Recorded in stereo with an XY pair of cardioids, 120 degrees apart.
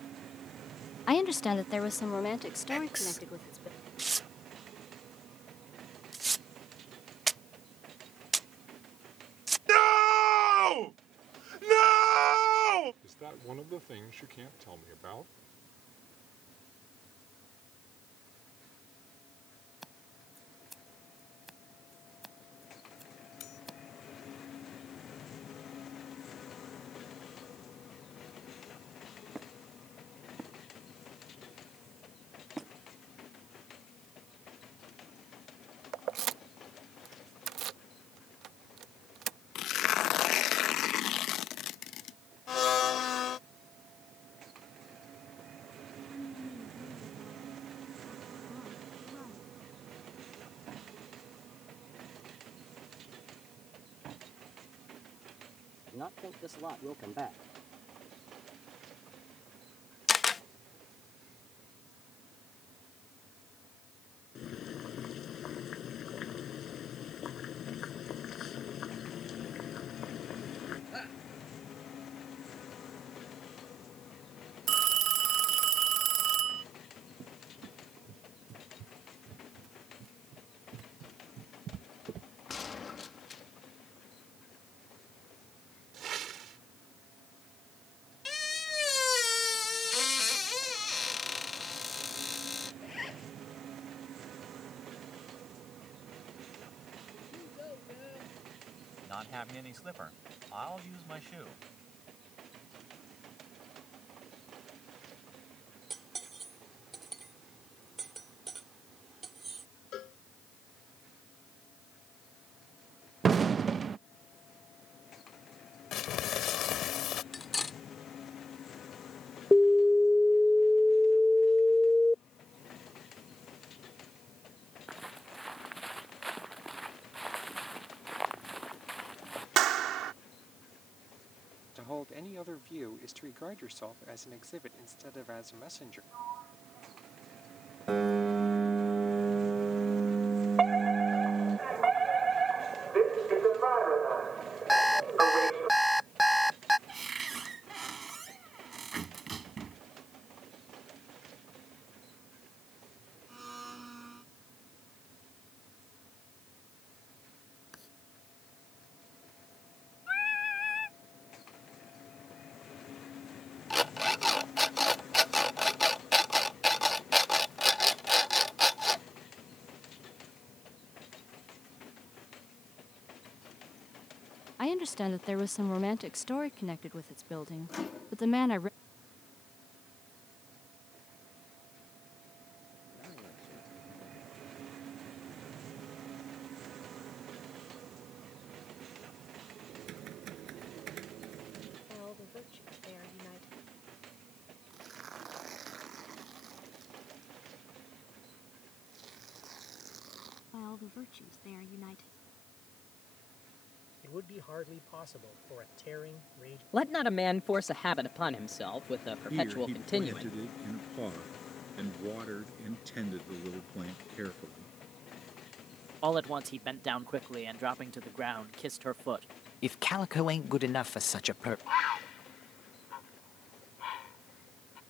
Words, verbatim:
I understand that there was some romantic story X. connected with its building. No! No! Is that one of the things you can't tell me about? I do not think this lot will come back. Not having any slipper. I'll use my shoe. To hold any other view is to regard yourself as an exhibit instead of as a messenger. I understand that there was some romantic story connected with its building, but the man I read... All the virtues they are united. By all the virtues they are united. It would be hardly possible for a tearing, rage... Let not a man force a habit upon himself with a perpetual Here he continuing. Planted it in a pot and watered and tended the little plant carefully. All at once he bent down quickly and, dropping to the ground, kissed her foot. If calico ain't good enough for such a per...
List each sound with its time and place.
1.1 s a woman speaking: 30° left; by 3.7 s 25° left
2.7 s whispering: straight ahead
4.0 s tearing paper: 20° right
9.7 s a scream: 65° right
13.0 s a man speaking: 45° right
19.8 s scissors: 5° right
23.4 s cutlery clinking: 70° left
29.4 s a squeak: 15° right
35.9 s keys jangling: 60° right
39.5 s tearing paper: 70° left
42.5 s a blender: 55° left
46.1 s a woman speaking: 5° right
50.7 s a cupboard door: 55° right
55.9 s a man speaking: 20° right
60.1 s a camera shutter: 30° left
64.3 s boiling: 55° left
70.9 s a shout: 10° left
74.7 s a phone ringing: 60° right
77.2 s a cupboard door: 50° right
82.5 s a gunshot: 35° left
85.9 s a whoosh: 55° right
88.2 s a squeak: 30° left
92.8 s a zipper: 25° left
97.3 s a child speaking: 30° left
99.0 s a man speaking: 15° right
105.9 s cutlery clinking: 25° right
109.9 s a cowbell: 60° left
113.2 s an explosion: 35° right
115.9 s crumpling: 70° left
117.3 s cutlery clinking: 25° left
119.5 s an alarm: 15° left
124.9 s footsteps: 5° right
129.6 s a clap: 60° right
131.8 s a man speaking: 5° left
136.1 s a sliding door: 60° right
137.9 s a piano: 25° right
140.6 s a fire alarm: 30° right
144.7 s an alarm clock: straight ahead
146.9 s a cupboard door: 30° right
153.3 s a blender: 20° right
157.7 s writing: 20° left
160.1 s singing: 40° left
163.7 s an alarm clock: 10° left
174.6 s a woman speaking: 15° left
177.7 s a microwave: 30° left
182.9 s a man speaking: 50° left
189.7 s typing on a keyboard: 60° right
191.9 s a woman speaking: 30° left
194.7 s tearing paper: 40° right
200.5 s a woman speaking: 65° left
204.0 s a man speaking: 55° left
206.7 s a man speaking: 25° left
209.3 s a man speaking: 5° right
216.0 s a man speaking: 40° right
219.6 s a man speaking: 50° left
221.7 s a bird: 65° left